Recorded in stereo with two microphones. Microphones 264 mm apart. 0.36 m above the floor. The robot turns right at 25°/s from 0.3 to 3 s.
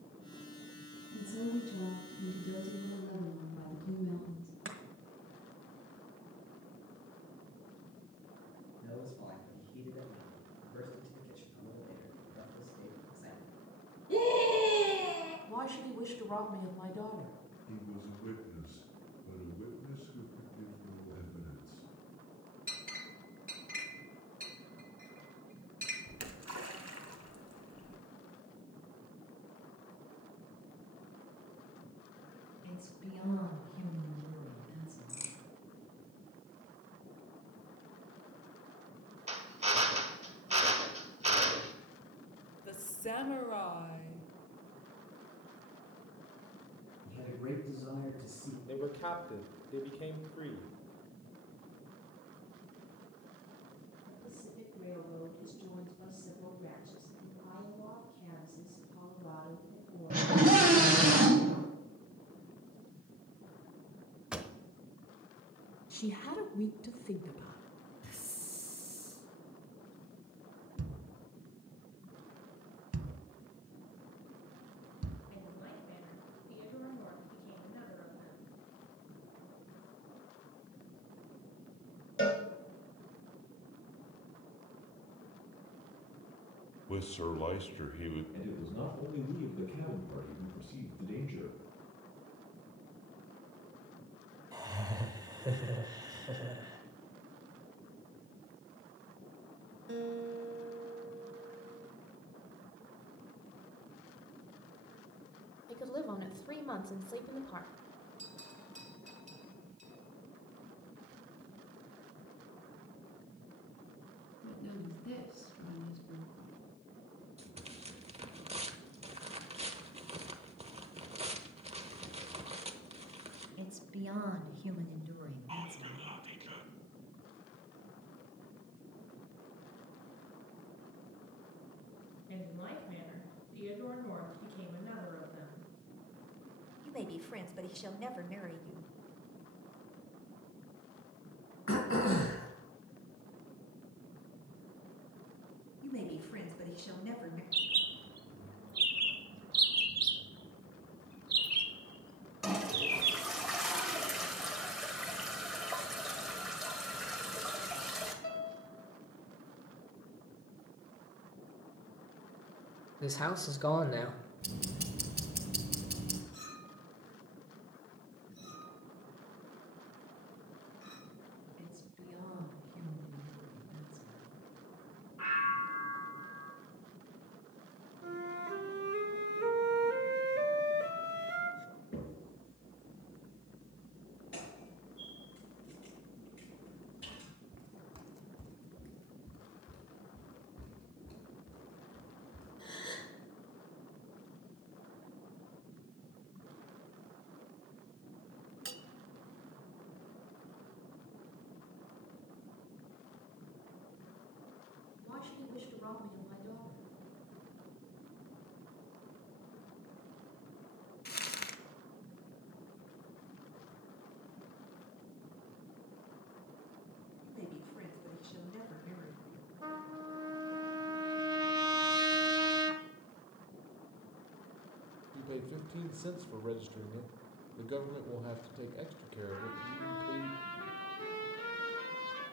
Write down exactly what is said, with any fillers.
And so we talked into dozing in the living room by the Blue Mountains. No, it was fine, but he heated at me. Burst into the kitchen a little later, in a breathless state of excitement. Why should he wish to rob me of my daughter? He was a witness, but a witness who could give no evidence. It's beyond human enduring, isn't it? The samurai. He had a great desire to see. They were captive. They became free. The Pacific Railroad is joined by several branches in Iowa, Kansas, Colorado, and Oregon. She had a week to think about it. And in like manner, Theodore North became another of them. With Sir Leicester, he would... And it was not only we of the cabin party who perceived the danger. They could live on it three months and sleep in the park. What note is this from this book? It's beyond human enduring, isn't it? And in like manner, Theodore North became another of them. You may be friends, but he shall never marry you. You may be friends, but he shall never marry you. This house is gone now. It's beyond human enduring, that's Why should he wish to rob me of my daughter? You may be friends, but he shall never marry you. You paid fifteen cents for registering it. The government will have to take extra care of it. You paid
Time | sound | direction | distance
1.1 | a woman speaking | 15° left | 6 m
4.7 | chopping | 55° right (ahead or behind) | 1.5 m
8.8 | a man speaking | 50° left (ahead or behind) | 5.5 m
14.1 | a scream | 55° left (ahead or behind) | 6.5 m
15.5 | a woman speaking | 10° left (ahead or behind) | 3 m
17.7 | a man speaking | 65° left (ahead or behind) | 4.5 m
22.7 | a clink | 35° right (ahead or behind) | 3 m
26.1 | a splash | 70° right (ahead or behind) | 1.2 m
32.6 | a woman speaking | 55° left (ahead or behind) | 8 m
35.1 | a crack | 75° left (ahead or behind) | 1.3 m
39.3 | a drill | 25° right (ahead or behind) | 1.4 m
42.6 | a woman speaking | 30° left (ahead or behind) | 1.1 m
47.0 | a man speaking | 70° left (ahead or behind) | 4.5 m
48.7 | a man speaking | 25° left (ahead or behind) | 1.0 m
54.1 | a woman speaking | 30° left (ahead or behind) | 4 m
60.1 | a scream | 30° right (ahead or behind) | 2.0 m
64.3 | a pop | 5° right (ahead or behind) | 1.0 m
65.9 | a woman speaking | 35° left (ahead or behind) | 1.0 m
68.0 | a hiss | 65° left (ahead or behind) | 3 m
70.8 | a thud | 65° right (ahead or behind) | 0.5 m
75.3 | a woman speaking | 60° left (ahead or behind) | 6 m
82.2 | a cowbell | 50° left (ahead or behind) | 3 m
86.9 | a man speaking | 25° left (ahead or behind) | 1.0 m
88.3 | a man speaking | 45° left (ahead or behind) | 6 m
94.5 | laughter | 15° right (ahead or behind) | 1.4 m
99.9 | a guitar | 45° right (ahead or behind) | 1.3 m
105.7 | a woman speaking | 15° left (ahead or behind) | 1.3 m
108.2 | a bell | 25° right (ahead or behind) | 3 m
114.4 | a woman speaking | 70° left (ahead or behind) | 3.5 m
117.4 | tearing paper | 25° right (ahead or behind) | 1.0 m
123.6 | a woman speaking | 50° right (ahead or behind) | 1.3 m
125.5 | whispering | 20° right (ahead or behind) | 1.0 m
132.3 | a woman speaking | 45° left (ahead or behind) | 4 m
136.8 | a woman speaking | centre (ahead or behind) | 1.5 m
141.7 | throat clearing | 55° left (ahead or behind) | 2.5 m
145.8 | a woman speaking | 70° left (ahead or behind) | 4 m
147.5 | a bird | 75° right (ahead or behind) | 0.9 m
152.4 | a toilet flushing | centre (ahead or behind) | 1.8 m
158.2 | a piano | 45° left (ahead or behind) | 2.5 m
163.0 | a man speaking | 15° left (ahead or behind) | 1.0 m
164.4 | ticking | 40° right (ahead or behind) | 1.3 m
166.3 | a clink | 45° left (ahead or behind) | 5.5 m
171.6 | a woman speaking | 35° right (ahead or behind) | 3 m
175.2 | a bell | 75° left (ahead or behind) | 5 m
178.0 | a flute | 40° right (ahead or behind) | 0.8 m
181.9 | a crack | 45° left (ahead or behind) | 6.5 m
187.5 | footsteps | 50° right (ahead or behind) | 1.2 m
192.6 | a gasp | 20° left (ahead or behind) | 2.5 m
198.7 | a bell | 50° right (ahead or behind) | 0.6 m
205.0 | a woman speaking | 80° left | 4 m
211.1 | crumpling | 40° left (ahead or behind) | 0.7 m
217.2 | a woman speaking | 20° left (ahead or behind) | 4 m
219.6 | a trumpet | 15° right (ahead or behind) | 1.0 m
225.1 | a man speaking | 20° right (ahead or behind) | 1.1 m
229.3 | a trumpet | 85° left | 5.5 m